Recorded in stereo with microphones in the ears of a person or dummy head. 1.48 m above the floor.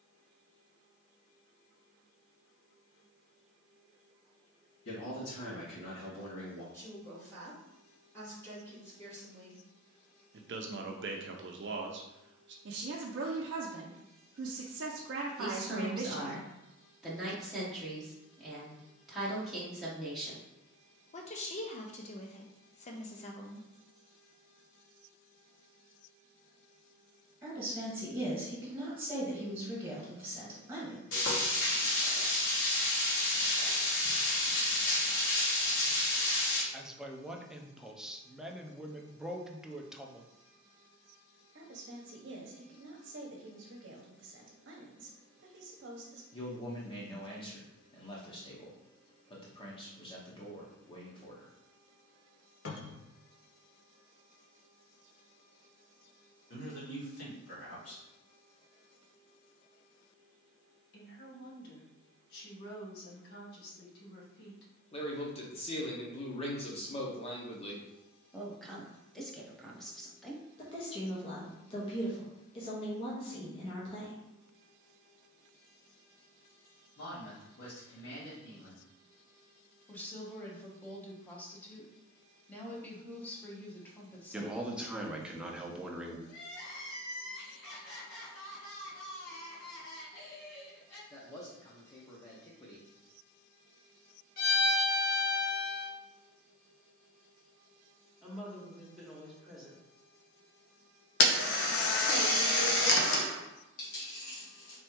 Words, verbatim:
Yet all the time I could not help wondering why. She will grow fat? Asked Jenkins fearsomely. It does not obey Kepler's laws. If she has a brilliant husband, whose success gratifies These her ambition... are the ninth centuries and Title Kings of Nation. What does she have to do with it? Said Missus Evelyn. Ernest's fancy is, he could not say that he was regaled with the scent of onion. As by one impulse, men and women broke into a tumult. Ernest's fancy is, he could not say that he was regaled with the scent of onions, but he supposed this... The old woman made no answer and left the stable, but the prince was at the door, waiting for her. Sooner than you think, perhaps. In her wonder, she rose unconsciously to her feet. Larry looked at the ceiling and blew rings of smoke languidly. Oh, come. This gave a promise of something. But this dream of love, though beautiful, is only one scene in our play. Laudna was to command in England. For silver and for gold you prostitute. Now it behooves for you the trumpets. Yet all the time I could not help wondering... That was the common paper of antiquity. A mother would have been always present.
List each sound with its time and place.
4.8 s a man speaking: 45° left (ahead or behind), 1.9 m
6.7 s a woman speaking: 20° left (ahead or behind), 1.5 m
10.3 s a man speaking: 60° right (ahead or behind), 0.6 m
12.7 s a woman speaking: 60° right (ahead or behind), 0.5 m
15.4 s a woman speaking: centre (ahead or behind), 1.0 m
21.1 s a woman speaking: 35° left (ahead or behind), 0.5 m
27.4 s a woman speaking: 10° right (ahead or behind), 1.9 m
31.1 s frying: 60° left (ahead or behind), 1.2 m
36.7 s a man speaking: centre (ahead or behind), 0.5 m
41.5 s a woman speaking: 70° right (ahead or behind), 0.9 m
46.3 s a man speaking: 20° left (ahead or behind), 0.7 m
52.6 s a cupboard door: 75° left (ahead or behind), 0.6 m
56.5 s a man speaking: 80° left, 1.9 m
60.9 s a woman speaking: 65° left (ahead or behind), 1.4 m
64.9 s a man speaking: 25° left (ahead or behind), 0.8 m
68.3 s a woman speaking: 5° left (ahead or behind), 0.9 m
70.6 s a woman speaking: 35° left (ahead or behind), 1.2 m
77.0 s a man speaking: 70° left (ahead or behind), 1.5 m
79.9 s a woman speaking: 15° left (ahead or behind), 1.1 m
84.3 s a man speaking: 10° right (ahead or behind), 0.6 m
86.3 s crying: 80° left, 1.4 m
91.1 s a man speaking: 15° left (ahead or behind), 0.7 m
94.4 s a violin: 60° left (ahead or behind), 1.3 m
98.2 s a woman speaking: centre (ahead or behind), 1.5 m
101.2 s a camera shutter: 70° left (ahead or behind), 0.7 m
103.8 s a dropped coin: 55° left (ahead or behind), 1.7 m